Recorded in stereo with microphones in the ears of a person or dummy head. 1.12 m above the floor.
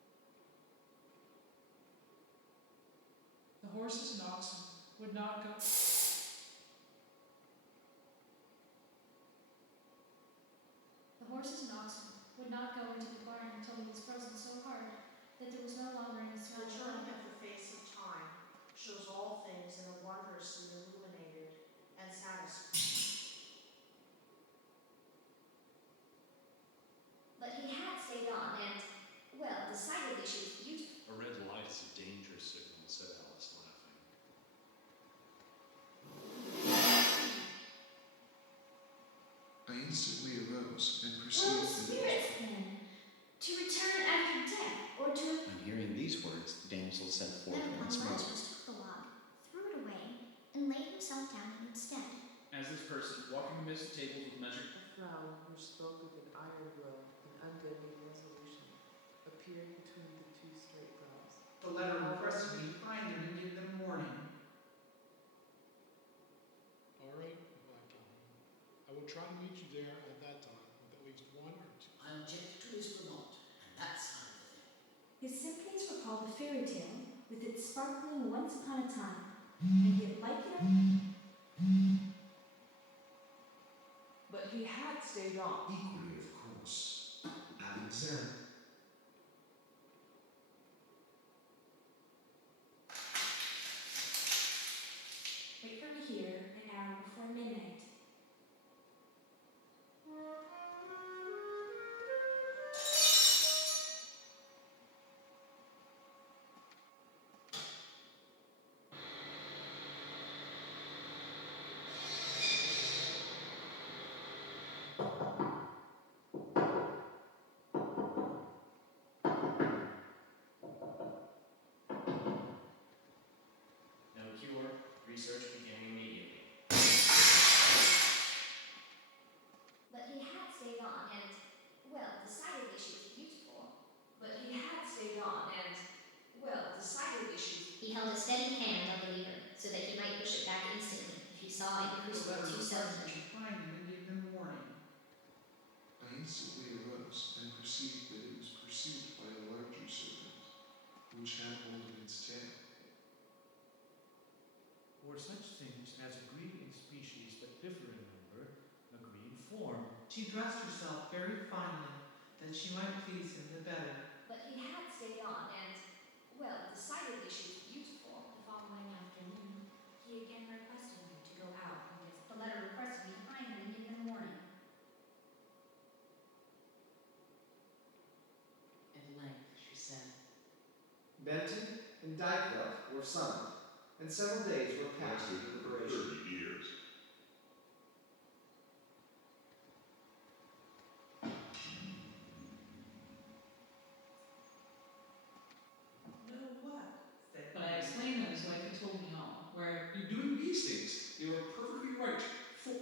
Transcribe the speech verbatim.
The horses and oxen would not go. The horses and oxen would not go into the barn until he was frozen so hard that there was no longer any smell. The turning of the face of time shows all things in a wondrously illuminated and satisfying. But he had stayed on and, well, decidedly she was beautiful. A red light is a danger signal, said Alice, laughing. I instantly arose and perceived well, spirits, then, to return after death, or to... On hearing these words, the damsel set forth once more. Lazarus took the log, threw it away, and laid himself down instead. As this person, walking amidst the tables with measured... A Frau, who spoke with an iron glow and unbending resolution, appeared between the two straight brows. The letter requested me find them and give them warning. All right, replied Calhoun. I will try to meet you there at that time with at least one or two. I object to his remote, and that's not the thing. His symphonies recall the fairy tale with its sparkling once upon a time, and yet like it. But he had stayed on. Equally, of course. Alexander. Wait for me here an hour before midnight. Research beginning immediately. But he had stayed on and, well, decidedly she was beautiful. But he had stayed on and, well, decidedly she was... He held a steady hand on the lever so that he might push it back instantly if he saw it crucible too suddenly. Find them and give them warning. I instantly arose and perceived that it was pursued by a larger serpent, which had hold of its tail. Or such things as agree in species but differ in number, agree in form. She dressed herself very finely, that she might please him the better. But he had stayed on, and, well, decidedly she was beautiful. The following afternoon, he again requested me to go out, and the letter requested me to find him and give him warning. At length, she said, Benton and Dykvelt were summoned, and several days were passed in preparation. Thirty years. No, what? But I explained them so I could told me all. Where you're doing these things, you're perfectly right.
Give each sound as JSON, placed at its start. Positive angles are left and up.
{"t": 3.6, "sound": "a woman speaking", "side_deg": -45, "distance_m": 0.8}
{"t": 5.6, "sound": "a hiss", "side_deg": -50, "distance_m": 0.9}
{"t": 11.2, "sound": "a woman speaking", "side_deg": -50, "distance_m": 0.6}
{"t": 16.5, "sound": "a woman speaking", "side_deg": 35, "distance_m": 1.9}
{"t": 22.7, "sound": "a clunk", "side_deg": 15, "distance_m": 1.2}
{"t": 27.4, "sound": "a woman speaking", "side_deg": -20, "distance_m": 0.9}
{"t": 31.1, "sound": "a man speaking", "side_deg": 60, "distance_m": 0.7}
{"t": 36.0, "sound": "a zipper", "side_deg": 35, "distance_m": 1.5}
{"t": 39.7, "sound": "a man speaking", "side_deg": 50, "distance_m": 0.7}
{"t": 41.3, "sound": "a woman speaking", "side_deg": 25, "distance_m": 1.7}
{"t": 45.5, "sound": "a man speaking", "side_deg": 35, "distance_m": 0.6}
{"t": 47.5, "sound": "a woman speaking", "side_deg": 65, "distance_m": 0.7}
{"t": 52.5, "sound": "a man speaking", "side_deg": 40, "distance_m": 0.6}
{"t": 54.8, "sound": "a woman speaking", "side_deg": -65, "distance_m": 0.6}
{"t": 61.6, "sound": "a woman speaking", "side_deg": 60, "distance_m": 1.7}
{"t": 67.0, "sound": "a man speaking", "side_deg": 55, "distance_m": 0.6}
{"t": 72.0, "sound": "a man speaking", "side_deg": 60, "distance_m": 1.2}
{"t": 75.2, "sound": "a woman speaking", "side_deg": 15, "distance_m": 1.5}
{"t": 79.6, "sound": "a phone buzzing", "side_deg": 10, "distance_m": 1.9}
{"t": 84.3, "sound": "a woman speaking", "side_deg": 10, "distance_m": 0.7}
{"t": 85.7, "sound": "a man speaking", "side_deg": -50, "distance_m": 1.2}
{"t": 87.2, "sound": "tapping", "side_deg": 45, "distance_m": 1.7}
{"t": 92.9, "sound": "crumpling", "side_deg": -45, "distance_m": 0.7}
{"t": 95.6, "sound": "a woman speaking", "side_deg": 25, "distance_m": 1.6}
{"t": 100.0, "sound": "a flute", "side_deg": -20, "distance_m": 0.6}
{"t": 102.7, "sound": "breaking glass", "side_deg": 60, "distance_m": 1.5}
{"t": 107.5, "sound": "a microwave", "side_deg": 65, "distance_m": 1.6}
{"t": 108.9, "sound": "sawing", "side_deg": -5, "distance_m": 0.5}
{"t": 115.0, "sound": "knocking", "side_deg": 50, "distance_m": 1.4}
{"t": 124.1, "sound": "a man speaking", "side_deg": 55, "distance_m": 1.8}
{"t": 126.7, "sound": "breaking glass", "side_deg": -50, "distance_m": 1.2}
{"t": 129.9, "sound": "a woman speaking", "side_deg": 5, "distance_m": 0.9}
{"t": 134.2, "sound": "a woman speaking", "side_deg": 60, "distance_m": 1.8}
{"t": 137.8, "sound": "a woman speaking", "side_deg": 35, "distance_m": 1.0}
{"t": 142.1, "sound": "a woman speaking", "side_deg": 45, "distance_m": 0.8}
{"t": 146.0, "sound": "a man speaking", "side_deg": -35, "distance_m": 0.8}
{"t": 155.0, "sound": "a man speaking", "side_deg": 65, "distance_m": 0.7}
{"t": 160.1, "sound": "a woman speaking", "side_deg": 45, "distance_m": 1.5}
{"t": 164.3, "sound": "a woman speaking", "side_deg": 30, "distance_m": 1.2}
{"t": 168.3, "sound": "a woman speaking", "side_deg": 70, "distance_m": 1.2}
{"t": 172.3, "sound": "a woman speaking", "side_deg": 25, "distance_m": 1.3}
{"t": 178.9, "sound": "a woman speaking", "side_deg": 45, "distance_m": 1.6}
{"t": 181.2, "sound": "a man speaking", "side_deg": -35, "distance_m": 0.8}
{"t": 185.0, "sound": "a man speaking", "side_deg": 50, "distance_m": 1.6}
{"t": 191.2, "sound": "a drawer", "side_deg": 60, "distance_m": 1.1}
{"t": 196.2, "sound": "a woman speaking", "side_deg": 55, "distance_m": 1.9}
{"t": 197.5, "sound": "a woman speaking", "side_deg": 40, "distance_m": 1.1}
{"t": 199.9, "sound": "a man speaking", "side_deg": 40, "distance_m": 1.2}